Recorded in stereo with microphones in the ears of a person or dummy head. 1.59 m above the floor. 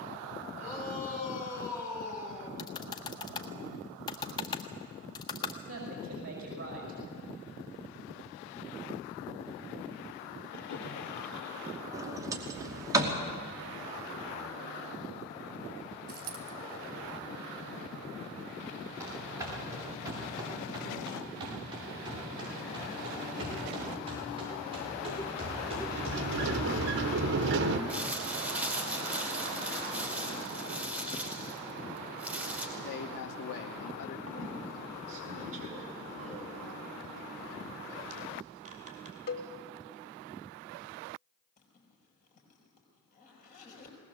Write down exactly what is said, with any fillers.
Nothing can make it right.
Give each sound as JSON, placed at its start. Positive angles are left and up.
{"t": 0.6, "sound": "a shout", "side_deg": 50, "distance_m": 5.5}
{"t": 2.6, "sound": "typing on a keyboard", "side_deg": 25, "distance_m": 1.5}
{"t": 5.6, "sound": "a woman speaking", "side_deg": -50, "distance_m": 5.5}
{"t": 10.5, "sound": "a splash", "side_deg": 65, "distance_m": 1.1}
{"t": 11.9, "sound": "a sliding door", "side_deg": -20, "distance_m": 2.5}
{"t": 16.1, "sound": "a dropped coin", "side_deg": -50, "distance_m": 4.5}
{"t": 19.0, "sound": "running footsteps", "side_deg": -15, "distance_m": 6.5}
{"t": 25.9, "sound": "a sliding door", "side_deg": -60, "distance_m": 0.9}
{"t": 27.9, "sound": "crumpling", "side_deg": -5, "distance_m": 2.0}
{"t": 32.8, "sound": "a man speaking", "side_deg": 55, "distance_m": 0.8}
{"t": 34.3, "sound": "a squeak", "side_deg": -40, "distance_m": 5.5}
{"t": 39.3, "sound": "a cowbell", "side_deg": 50, "distance_m": 1.7}
{"t": 41.6, "sound": "a zipper", "side_deg": 40, "distance_m": 6.0}